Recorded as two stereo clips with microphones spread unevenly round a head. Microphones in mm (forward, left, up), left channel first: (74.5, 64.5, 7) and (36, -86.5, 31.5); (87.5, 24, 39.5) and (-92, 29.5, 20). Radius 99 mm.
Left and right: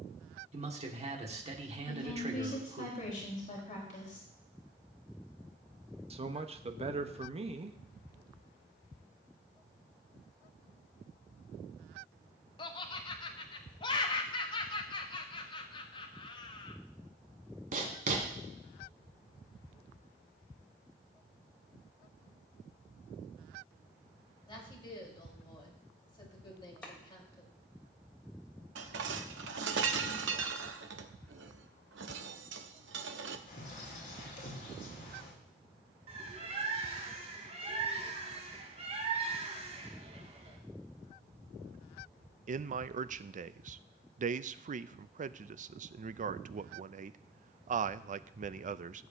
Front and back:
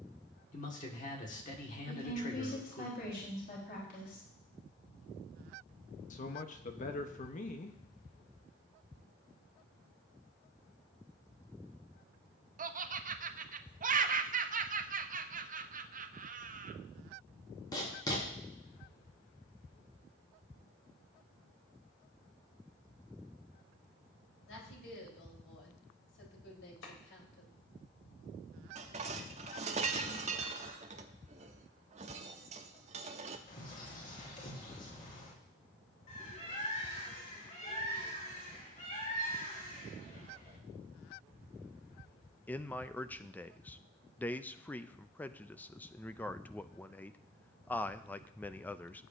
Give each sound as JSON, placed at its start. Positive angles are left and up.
{"t": 0.5, "sound": "a man speaking", "azimuth_deg": -55, "distance_m": 2.0}
{"t": 1.9, "sound": "a woman speaking", "azimuth_deg": 35, "distance_m": 4.0}
{"t": 6.1, "sound": "a man speaking", "azimuth_deg": -50, "distance_m": 1.1}
{"t": 12.6, "sound": "laughter", "azimuth_deg": 140, "distance_m": 1.1}
{"t": 17.7, "sound": "writing", "azimuth_deg": -70, "distance_m": 3.0}
{"t": 24.5, "sound": "a woman speaking", "azimuth_deg": 15, "distance_m": 4.5}
{"t": 26.8, "sound": "a clap", "azimuth_deg": -5, "distance_m": 3.5}
{"t": 28.8, "sound": "dishes clattering", "azimuth_deg": -125, "distance_m": 0.8}
{"t": 33.5, "sound": "a bird", "azimuth_deg": 40, "distance_m": 5.5}
{"t": 36.1, "sound": "a bird", "azimuth_deg": -60, "distance_m": 3.0}
{"t": 42.5, "sound": "a man speaking", "azimuth_deg": -85, "distance_m": 0.5}